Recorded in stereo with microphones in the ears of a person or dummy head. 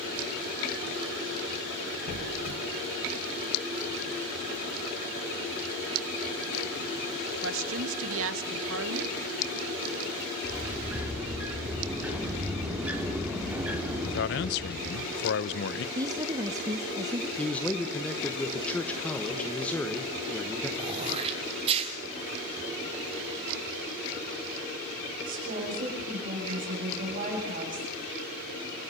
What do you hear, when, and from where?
2.1 s a squeak: 80° right, 4.5 m
7.4 s a woman speaking: 70° right (ahead or behind), 1.7 m
10.4 s a sliding door: 10° right (ahead or behind), 3 m
14.0 s a man speaking: 55° left (ahead or behind), 0.9 m
15.9 s a woman speaking: 20° right (ahead or behind), 1.1 m
17.4 s a man speaking: 10° left (ahead or behind), 1.2 m
20.8 s throat clearing: 35° right (ahead or behind), 2 m
25.3 s a woman speaking: 45° right (ahead or behind), 8.5 m